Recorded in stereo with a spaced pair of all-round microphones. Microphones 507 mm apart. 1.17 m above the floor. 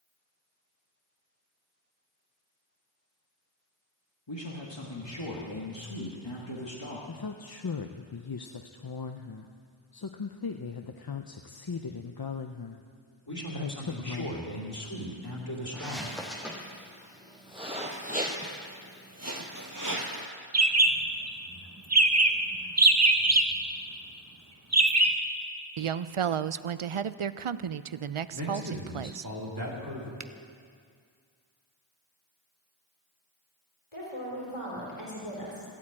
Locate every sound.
4.3 s a man speaking: 55° left (ahead or behind), 1.6 m
7.1 s a woman speaking: 45° left (ahead or behind), 0.5 m
13.3 s a man speaking: 50° left (ahead or behind), 3 m
15.7 s footsteps: centre (ahead or behind), 3 m; by 20.3 s 40° right (ahead or behind), 1.5 m
20.5 s a bird: 30° right (ahead or behind), 0.8 m
25.8 s a woman speaking: 75° right (ahead or behind), 0.5 m
28.3 s a man speaking: 45° right (ahead or behind), 3 m
30.2 s a finger snap: 35° right (ahead or behind), 0.5 m
33.9 s a woman speaking: 75° left (ahead or behind), 4 m